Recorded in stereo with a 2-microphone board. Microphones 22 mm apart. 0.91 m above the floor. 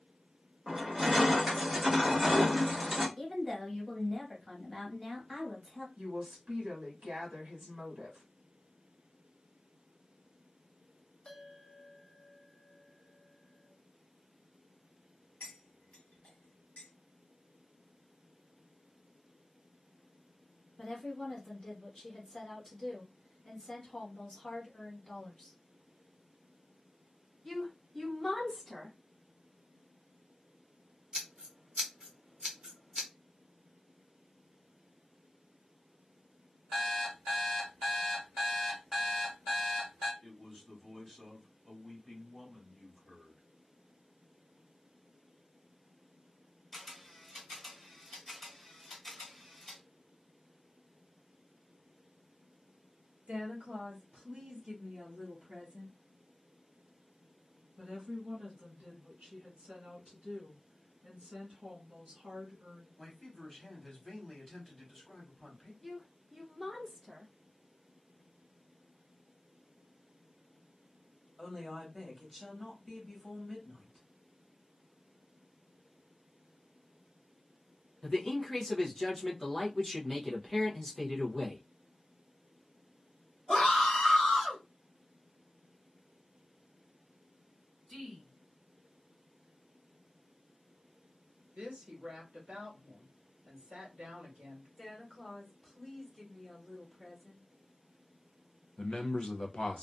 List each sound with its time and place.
0.7 s crushing: 25° right (ahead or behind), 1.0 m
3.2 s a woman speaking: 5° left (ahead or behind), 1.3 m
6.0 s a woman speaking: 65° right (ahead or behind), 1.1 m
11.2 s a bell: 45° left (ahead or behind), 0.8 m
15.4 s cutlery clinking: 75° left (ahead or behind), 1.4 m
20.8 s a woman speaking: 35° left (ahead or behind), 1.0 m
27.4 s a woman speaking: 10° left (ahead or behind), 1.3 m
31.1 s scissors: 35° right (ahead or behind), 0.7 m
36.7 s an alarm clock: 20° right (ahead or behind), 0.9 m
40.2 s a man speaking: 10° left (ahead or behind), 1.5 m
46.7 s a camera shutter: 10° left (ahead or behind), 1.2 m
53.3 s a woman speaking: 40° right (ahead or behind), 0.7 m
57.8 s a woman speaking: 70° right (ahead or behind), 1.2 m
63.0 s a man speaking: 15° left (ahead or behind), 1.3 m
65.8 s a woman speaking: 15° right (ahead or behind), 0.5 m
71.4 s a woman speaking: 10° left (ahead or behind), 1.3 m
78.0 s a man speaking: 20° left (ahead or behind), 0.5 m
83.5 s a scream: 65° left (ahead or behind), 1.4 m
87.9 s a woman speaking: 20° left (ahead or behind), 1.4 m
91.5 s a woman speaking: 55° right (ahead or behind), 1.0 m
94.8 s a woman speaking: 5° left (ahead or behind), 1.0 m
98.8 s a man speaking: 45° left (ahead or behind), 0.5 m